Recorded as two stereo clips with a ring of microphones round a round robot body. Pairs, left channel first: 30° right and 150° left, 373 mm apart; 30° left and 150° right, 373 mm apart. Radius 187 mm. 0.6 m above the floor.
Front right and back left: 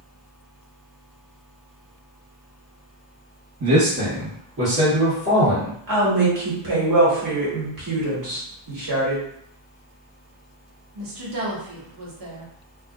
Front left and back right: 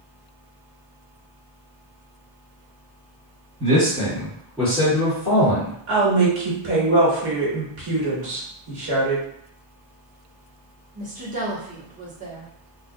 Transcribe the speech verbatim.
This thing was said to have fallen. I'll make you pay well for your impudence, he shouted. Mister Delafield was there.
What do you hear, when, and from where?
3.6 s a man speaking: 155° left, 1.7 m; by 5.8 s 70° left, 1.6 m
5.9 s a woman speaking: 165° left, 1.5 m
10.9 s a woman speaking: 145° left, 1.1 m